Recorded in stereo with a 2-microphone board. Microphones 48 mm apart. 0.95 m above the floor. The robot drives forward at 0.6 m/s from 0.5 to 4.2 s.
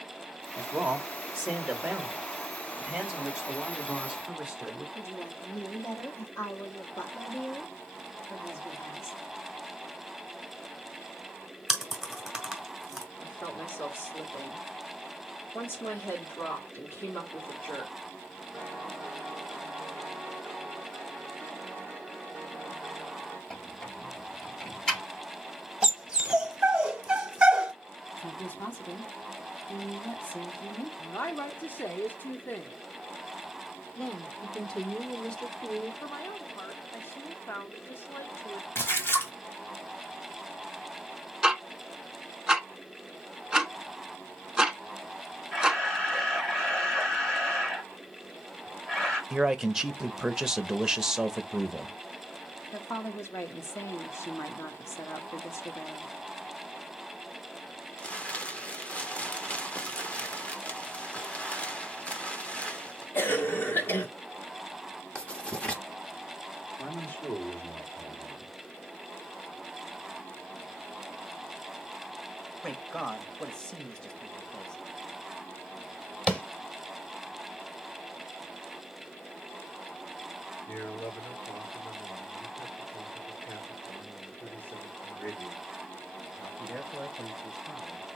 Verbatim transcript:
After all, Santa Bell depends on which the Wonder Bras cover story. Would you like me better if I were your butler, dear? Her husband asked. I felt myself slipping. Once my head dropped and came up with a jerk. Something's possible. Let's see if you My right to say is two things. Then, to continue with Mister Cool, for my own part, I soon found a dislike to it. Here I can cheaply purchase a delicious self-approval. Her father was right in saying that she might not have set out for this today. Great God, what a scene has just taken place. Near eleven o'clock in the morning, we took the campus on thirty-seventh and Meridian. Not be there for our place was fine.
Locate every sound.
0.6 s a man speaking: 35° right (ahead or behind), 0.6 m; by 4.8 s 10° right (ahead or behind), 2.5 m
5.0 s a woman speaking: 70° left (ahead or behind), 1.8 m
11.7 s chewing: 5° right (ahead or behind), 1.8 m
13.2 s a woman speaking: 55° left (ahead or behind), 2.5 m
18.5 s a piano: 40° left (ahead or behind), 3.5 m
23.5 s a squeak: 10° left (ahead or behind), 1.3 m
25.8 s a dog barking: 20° right (ahead or behind), 0.7 m
28.2 s a woman speaking: 40° left (ahead or behind), 1.4 m
31.0 s a woman speaking: 45° left (ahead or behind), 0.8 m
34.0 s a woman speaking: 20° left (ahead or behind), 0.7 m
36.0 s a woman speaking: 55° left (ahead or behind), 0.9 m
38.8 s a splash: 60° left (ahead or behind), 1.4 m
41.4 s ticking: 10° right (ahead or behind), 1.0 m
45.5 s a camera shutter: 10° left (ahead or behind), 2.5 m
49.3 s a man speaking: 15° right (ahead or behind), 0.6 m
52.7 s a woman speaking: 75° left (ahead or behind), 0.8 m
58.0 s crumpling: 30° left (ahead or behind), 0.9 m
63.1 s a cough: 45° left (ahead or behind), 1.2 m
65.2 s writing: 25° left (ahead or behind), 1.1 m
66.8 s a man speaking: 45° left (ahead or behind), 1.6 m
72.6 s a man speaking: 15° left (ahead or behind), 1.0 m
76.3 s tapping: 25° left (ahead or behind), 1.4 m
80.7 s a man speaking: 40° left (ahead or behind), 3 m
86.6 s a man speaking: 10° left (ahead or behind), 1.0 m